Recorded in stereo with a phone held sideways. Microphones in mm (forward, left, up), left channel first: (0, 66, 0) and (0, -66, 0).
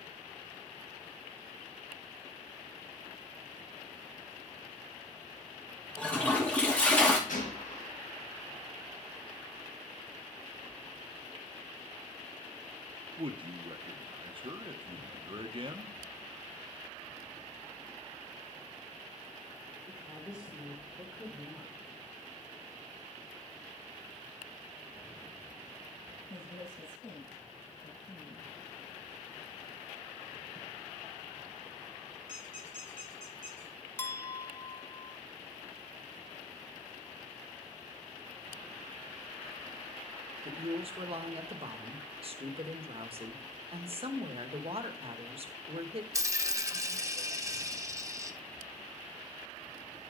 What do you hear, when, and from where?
6.0 s a toilet flushing: 10° left (ahead or behind), 2.5 m
7.3 s a gunshot: 80° left, 5 m
13.2 s a man speaking: 40° right (ahead or behind), 0.9 m
19.9 s a woman speaking: 5° right (ahead or behind), 3 m
26.3 s a woman speaking: 40° left (ahead or behind), 5 m
32.3 s a squeak: 70° left (ahead or behind), 3 m
34.0 s a clink: 15° left (ahead or behind), 1.5 m
40.5 s a woman speaking: 45° right (ahead or behind), 1.2 m
46.1 s a dropped coin: 25° right (ahead or behind), 0.7 m